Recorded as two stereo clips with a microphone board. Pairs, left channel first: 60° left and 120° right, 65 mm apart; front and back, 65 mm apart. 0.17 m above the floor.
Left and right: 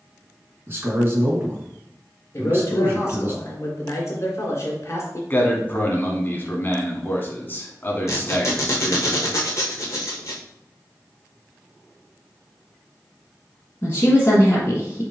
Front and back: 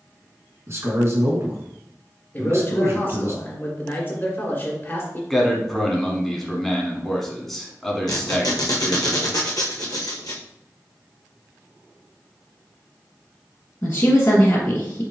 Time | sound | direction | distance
0.7 | a man speaking | 160° right | 1.7 m
2.3 | a man speaking | 45° left | 1.8 m
5.3 | a man speaking | 80° left | 1.2 m
8.1 | a squeak | 15° left | 1.3 m
13.8 | a woman speaking | 25° left | 1.3 m